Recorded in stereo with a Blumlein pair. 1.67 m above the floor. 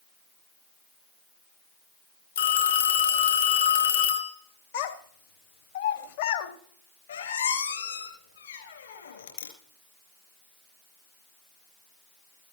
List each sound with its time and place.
2.4 s a phone ringing: 65° left, 3.5 m
4.7 s a child speaking: 60° left, 1.9 m
7.1 s a squeak: 65° left, 4 m